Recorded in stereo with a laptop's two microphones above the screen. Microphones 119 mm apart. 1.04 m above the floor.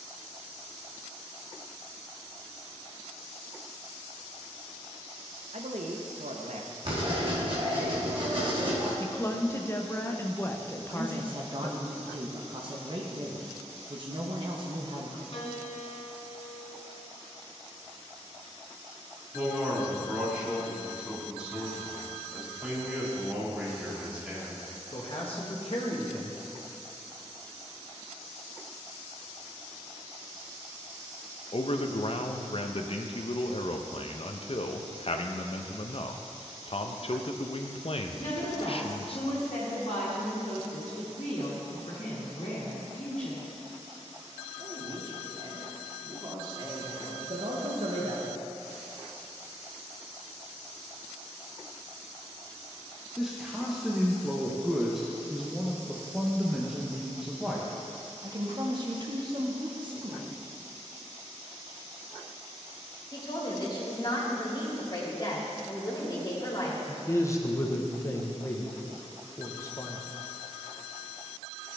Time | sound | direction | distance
5.5 | a man speaking | 75° right (ahead or behind) | 0.8 m
6.8 | writing | 50° right (ahead or behind) | 1.3 m
9.0 | a woman speaking | 20° left (ahead or behind) | 0.5 m
10.8 | a man speaking | 40° right (ahead or behind) | 1.0 m
15.3 | a piano | 50° left (ahead or behind) | 1.5 m
19.3 | a man speaking | 10° right (ahead or behind) | 1.8 m
24.9 | a man speaking | 50° left (ahead or behind) | 1.4 m
31.5 | a man speaking | 55° left (ahead or behind) | 0.7 m
38.2 | a woman speaking | 70° left (ahead or behind) | 2.0 m
44.6 | a man speaking | 40° right (ahead or behind) | 2 m
47.2 | a man speaking | 50° right (ahead or behind) | 1.1 m
53.2 | a man speaking | 5° right (ahead or behind) | 0.6 m
58.2 | a woman speaking | 40° right (ahead or behind) | 1.6 m
63.1 | a woman speaking | 40° left (ahead or behind) | 2.5 m
66.9 | a man speaking | 25° left (ahead or behind) | 0.9 m